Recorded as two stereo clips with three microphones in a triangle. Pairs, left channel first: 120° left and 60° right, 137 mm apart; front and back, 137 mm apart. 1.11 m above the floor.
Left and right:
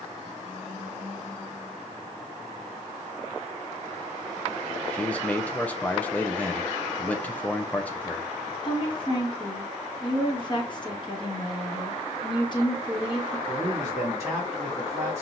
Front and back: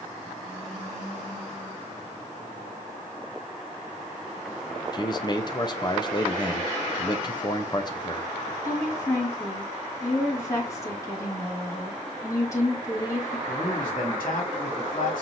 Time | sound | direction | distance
4.9 | a man speaking | 45° left | 0.6 m
8.6 | a woman speaking | 65° left | 1.9 m
13.5 | a man speaking | 25° left | 1.9 m